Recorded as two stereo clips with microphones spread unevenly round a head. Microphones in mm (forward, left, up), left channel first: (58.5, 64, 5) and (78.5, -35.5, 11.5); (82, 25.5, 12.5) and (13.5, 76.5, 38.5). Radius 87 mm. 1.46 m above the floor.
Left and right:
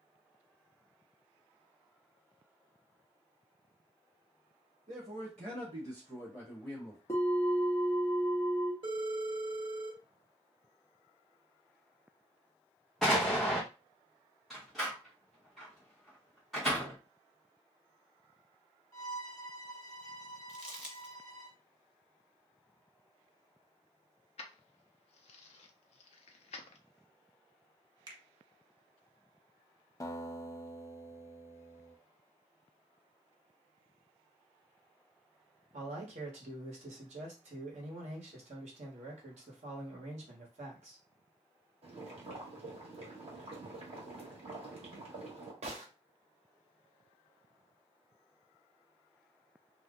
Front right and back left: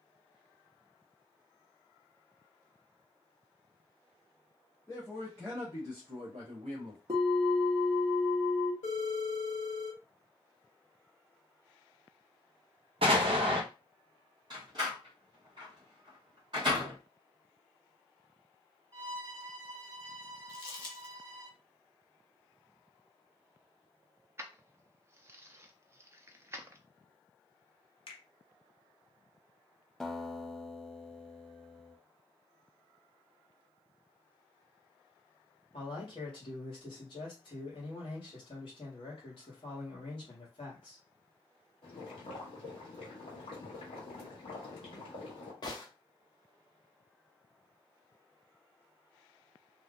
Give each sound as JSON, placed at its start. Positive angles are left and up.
{"t": 4.9, "sound": "a man speaking", "azimuth_deg": -120, "distance_m": 1.3}
{"t": 7.1, "sound": "a bell", "azimuth_deg": 170, "distance_m": 1.0}
{"t": 8.8, "sound": "a phone ringing", "azimuth_deg": -55, "distance_m": 1.4}
{"t": 13.0, "sound": "an explosion", "azimuth_deg": -170, "distance_m": 0.6}
{"t": 14.5, "sound": "a door slam", "azimuth_deg": -165, "distance_m": 1.0}
{"t": 18.9, "sound": "a violin", "azimuth_deg": 160, "distance_m": 1.7}
{"t": 20.5, "sound": "crumpling", "azimuth_deg": -20, "distance_m": 1.5}
{"t": 24.4, "sound": "keys jangling", "azimuth_deg": 105, "distance_m": 0.5}
{"t": 28.1, "sound": "a finger snap", "azimuth_deg": -35, "distance_m": 1.5}
{"t": 30.0, "sound": "a guitar", "azimuth_deg": 45, "distance_m": 0.8}
{"t": 35.7, "sound": "a man speaking", "azimuth_deg": -80, "distance_m": 1.3}
{"t": 41.8, "sound": "boiling", "azimuth_deg": -75, "distance_m": 1.5}
{"t": 45.6, "sound": "a gunshot", "azimuth_deg": -70, "distance_m": 0.9}